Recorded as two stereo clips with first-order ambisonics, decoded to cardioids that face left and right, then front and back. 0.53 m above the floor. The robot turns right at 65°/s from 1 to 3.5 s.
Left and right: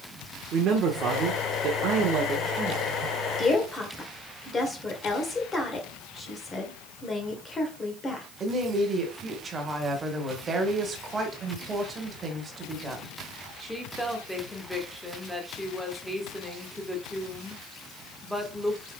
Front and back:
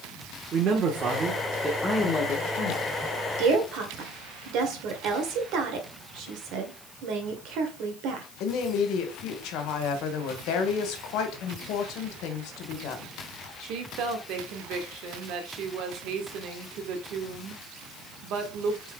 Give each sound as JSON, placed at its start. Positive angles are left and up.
{"t": 0.5, "sound": "a man speaking", "azimuth_deg": -120, "distance_m": 1.2}
{"t": 3.4, "sound": "a woman speaking", "azimuth_deg": 155, "distance_m": 2.0}
{"t": 8.4, "sound": "a woman speaking", "azimuth_deg": -20, "distance_m": 1.8}
{"t": 13.6, "sound": "a woman speaking", "azimuth_deg": 175, "distance_m": 1.4}